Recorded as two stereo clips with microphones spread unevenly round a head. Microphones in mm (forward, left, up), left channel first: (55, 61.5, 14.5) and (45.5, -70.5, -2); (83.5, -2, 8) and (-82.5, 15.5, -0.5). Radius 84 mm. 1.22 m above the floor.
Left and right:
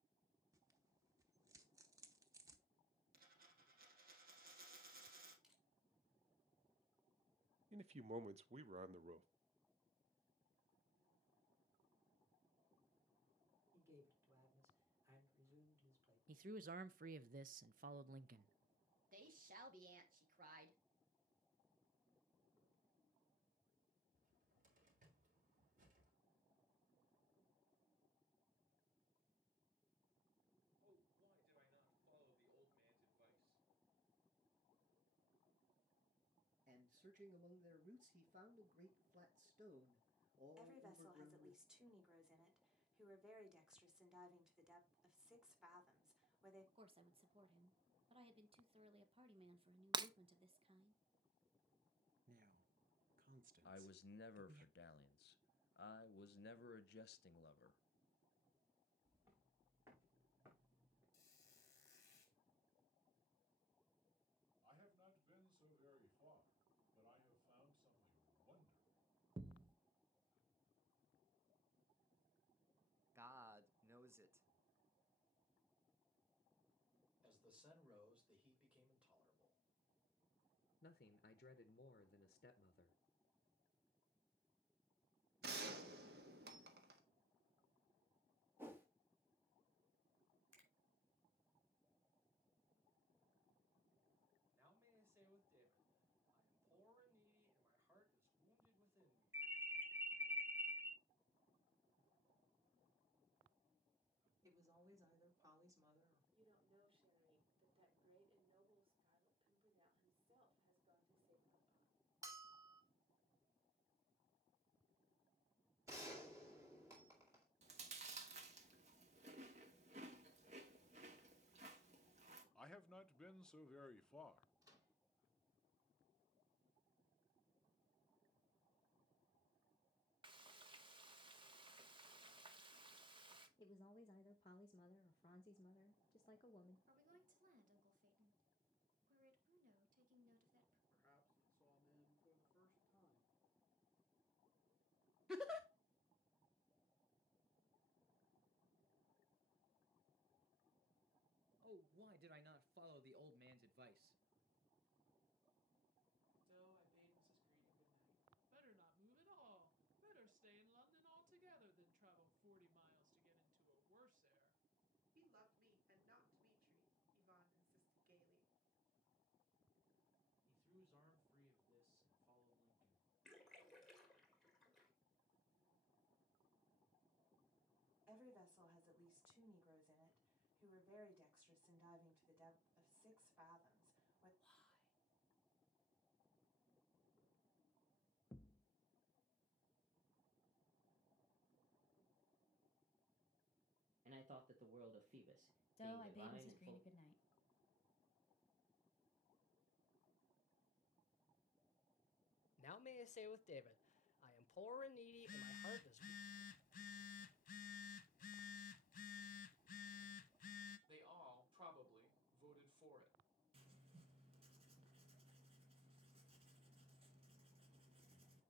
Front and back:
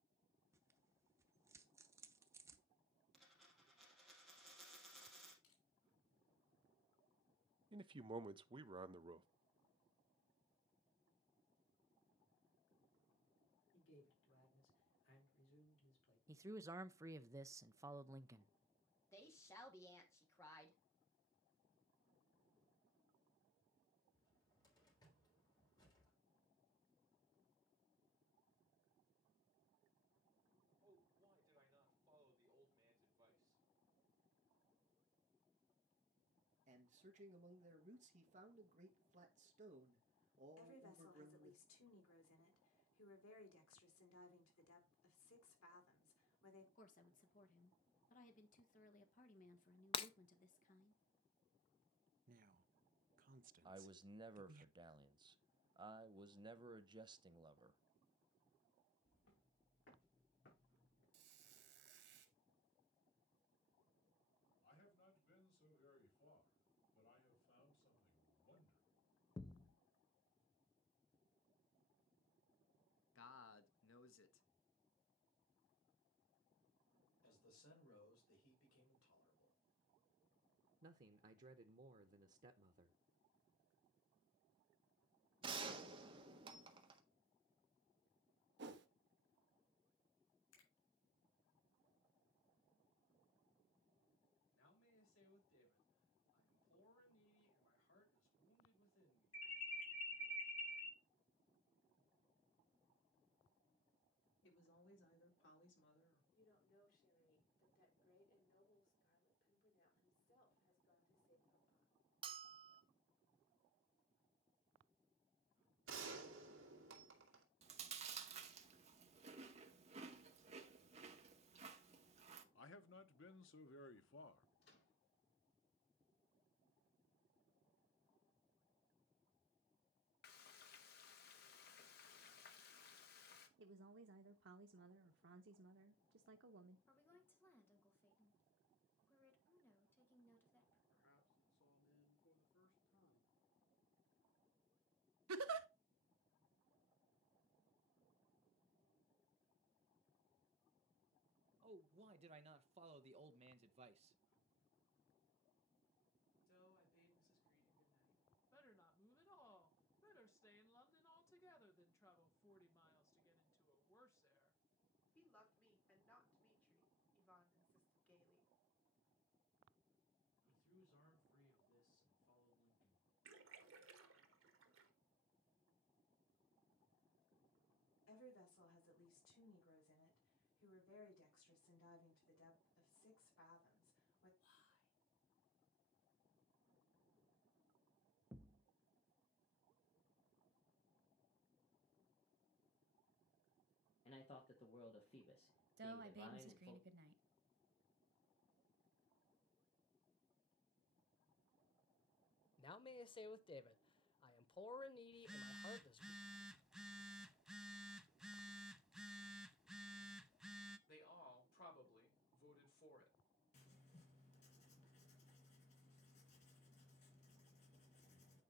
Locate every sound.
0.5 s tearing paper: 135° right, 0.8 m
3.1 s a dropped coin: 95° right, 3 m
5.4 s crushing: 10° right, 3.5 m
7.7 s a man speaking: 130° right, 0.5 m
13.7 s a man speaking: 25° right, 4.5 m
16.3 s a man speaking: 115° right, 0.6 m
19.1 s a woman speaking: 80° right, 2 m
24.1 s a cupboard door: 75° right, 3.5 m
30.8 s a man speaking: 115° right, 4 m
36.7 s a man speaking: 135° right, 1.7 m
40.6 s a woman speaking: 10° right, 3 m
46.8 s a woman speaking: 50° right, 1.3 m
49.9 s breaking glass: 40° right, 0.5 m
52.3 s a woman speaking: 140° right, 0.6 m
53.6 s a man speaking: 110° left, 0.7 m
59.0 s footsteps: 25° right, 6.5 m; by 61.0 s 20° right, 5.5 m
61.1 s a squeak: 155° left, 1.3 m
64.6 s a man speaking: 35° right, 6 m
69.4 s a thud: 55° right, 0.6 m
73.2 s a man speaking: 20° right, 1.0 m
77.2 s a man speaking: 15° right, 6 m
80.8 s a man speaking: 125° left, 0.6 m
85.4 s a gunshot: 125° right, 1.4 m
88.6 s a whoosh: 175° right, 0.8 m
90.5 s a finger snap: 5° left, 4.5 m
94.5 s a man speaking: 20° right, 4.5 m
99.3 s an alarm: 20° right, 5.5 m
104.4 s a woman speaking: 30° right, 4 m
106.3 s a woman speaking: 45° right, 4.5 m
112.2 s a bell: 155° right, 0.7 m
115.9 s a gunshot: 170° right, 2 m
117.6 s chewing: 140° right, 1.0 m
122.5 s a man speaking: straight ahead, 1.1 m
124.6 s a microwave: 30° right, 7 m
130.2 s frying: 40° right, 1.3 m
133.6 s a woman speaking: 150° left, 0.8 m
136.9 s a woman speaking: 85° right, 2.0 m
140.9 s a man speaking: 5° left, 5 m
145.3 s a giggle: straight behind, 0.6 m
151.6 s a man speaking: 130° right, 0.7 m
156.5 s a woman speaking: 45° right, 4.5 m
158.5 s a woman speaking: 80° right, 1.7 m
165.2 s a woman speaking: 90° right, 3 m
170.5 s a man speaking: 20° right, 4.5 m
173.2 s a splash: 175° left, 1.6 m
178.1 s a woman speaking: 20° right, 5.5 m
184.4 s whispering: straight ahead, 2.5 m
188.3 s a thud: 105° left, 0.6 m
194.1 s a man speaking: 65° right, 1.3 m
195.8 s a woman speaking: 145° left, 1.0 m
202.6 s a man speaking: 55° left, 0.8 m
205.1 s a phone buzzing: 85° left, 0.8 m
210.9 s a man speaking: 45° right, 4 m
213.5 s writing: 50° right, 2.5 m